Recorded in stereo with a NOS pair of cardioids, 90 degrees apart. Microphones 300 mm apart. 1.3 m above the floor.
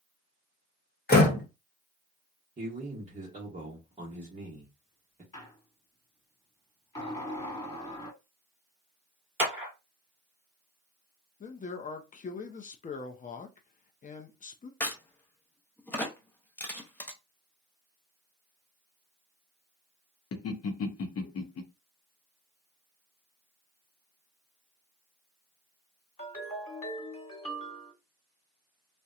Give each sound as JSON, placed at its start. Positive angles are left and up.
{"t": 1.1, "sound": "a door slam", "azimuth_deg": 30, "distance_m": 1.1}
{"t": 2.6, "sound": "a man speaking", "azimuth_deg": -25, "distance_m": 1.0}
{"t": 5.3, "sound": "a squeak", "azimuth_deg": 10, "distance_m": 1.7}
{"t": 9.4, "sound": "a clap", "azimuth_deg": -5, "distance_m": 1.1}
{"t": 11.4, "sound": "a man speaking", "azimuth_deg": 25, "distance_m": 0.5}
{"t": 14.8, "sound": "a crack", "azimuth_deg": 5, "distance_m": 0.7}
{"t": 20.3, "sound": "laughter", "azimuth_deg": 55, "distance_m": 0.9}
{"t": 26.2, "sound": "a ringtone", "azimuth_deg": 20, "distance_m": 1.5}